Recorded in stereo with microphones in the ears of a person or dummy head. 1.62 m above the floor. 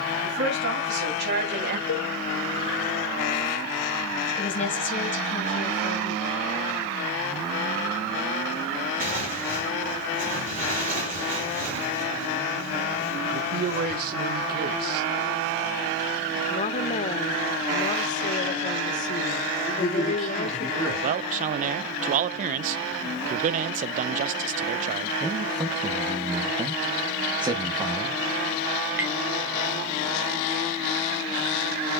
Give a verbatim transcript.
First officer charging Echo. It is necessary to come here for a week. Be away some case. Not a man, not a sail upon the sea. Well, Challoner, to all appearance, your good aunts have done justice to their charge. seventy-five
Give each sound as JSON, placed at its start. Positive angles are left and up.
{"t": 0.2, "sound": "a woman speaking", "side_deg": -60, "distance_m": 4.5}
{"t": 1.9, "sound": "a cowbell", "side_deg": 60, "distance_m": 1.7}
{"t": 4.3, "sound": "a woman speaking", "side_deg": 40, "distance_m": 1.8}
{"t": 9.0, "sound": "tearing paper", "side_deg": -40, "distance_m": 5.5}
{"t": 13.3, "sound": "a man speaking", "side_deg": -50, "distance_m": 1.6}
{"t": 16.5, "sound": "a woman speaking", "side_deg": 40, "distance_m": 0.7}
{"t": 19.7, "sound": "a man speaking", "side_deg": 5, "distance_m": 5.5}
{"t": 21.0, "sound": "a man speaking", "side_deg": -40, "distance_m": 0.6}
{"t": 25.2, "sound": "a man speaking", "side_deg": -20, "distance_m": 1.9}
{"t": 29.0, "sound": "tapping", "side_deg": -10, "distance_m": 3.0}